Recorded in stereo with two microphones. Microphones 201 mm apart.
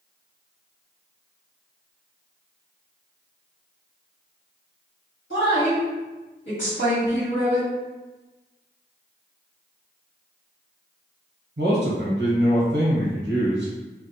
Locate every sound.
5.3 s a woman speaking: 80° left, 1.2 m
11.6 s a man speaking: 65° right (ahead or behind), 0.6 m